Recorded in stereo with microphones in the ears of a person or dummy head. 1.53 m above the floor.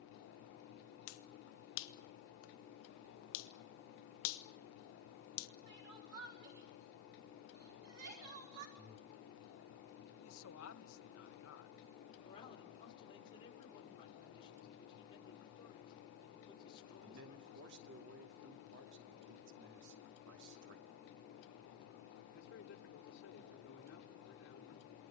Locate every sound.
1.1 s a finger snap: 75° left (ahead or behind), 1.4 m
5.7 s crying: 60° right (ahead or behind), 5 m
8.8 s breathing: 10° right (ahead or behind), 2.5 m
10.2 s a man speaking: 75° left (ahead or behind), 1.8 m
12.2 s a man speaking: 25° left (ahead or behind), 5 m
17.0 s a man speaking: 70° right (ahead or behind), 2.5 m
22.3 s a man speaking: 65° left (ahead or behind), 5 m